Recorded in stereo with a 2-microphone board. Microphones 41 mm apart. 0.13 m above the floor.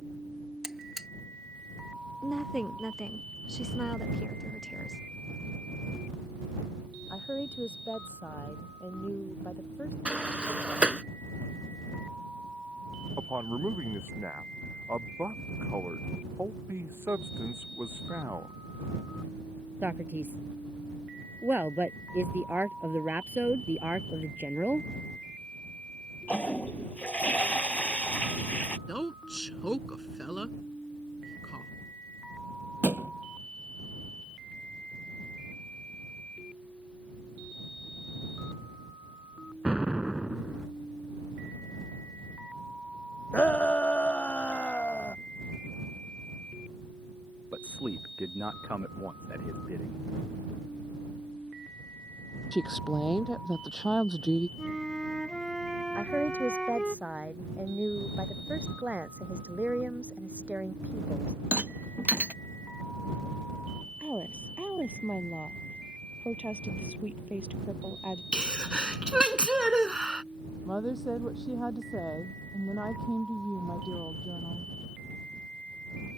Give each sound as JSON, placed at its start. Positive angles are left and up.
{"t": 0.6, "sound": "a buzzer", "side_deg": -15}
{"t": 2.2, "sound": "a woman speaking", "side_deg": 5}
{"t": 7.1, "sound": "a woman speaking", "side_deg": 40}
{"t": 10.1, "sound": "a sliding door", "side_deg": -35}
{"t": 13.2, "sound": "a man speaking", "side_deg": -80}
{"t": 19.8, "sound": "a man speaking", "side_deg": -50}
{"t": 26.3, "sound": "a toilet flushing", "side_deg": 40}
{"t": 28.9, "sound": "a woman speaking", "side_deg": -5}
{"t": 32.8, "sound": "a thud", "side_deg": -65}
{"t": 39.6, "sound": "an explosion", "side_deg": -30}
{"t": 43.3, "sound": "a shout", "side_deg": 40}
{"t": 47.5, "sound": "a man speaking", "side_deg": -45}
{"t": 52.5, "sound": "a woman speaking", "side_deg": 20}
{"t": 54.6, "sound": "a flute", "side_deg": -5}
{"t": 56.0, "sound": "a woman speaking", "side_deg": -30}
{"t": 61.5, "sound": "a rattle", "side_deg": -40}
{"t": 64.0, "sound": "a woman speaking", "side_deg": -35}
{"t": 68.3, "sound": "a sneeze", "side_deg": -25}
{"t": 70.7, "sound": "a woman speaking", "side_deg": -15}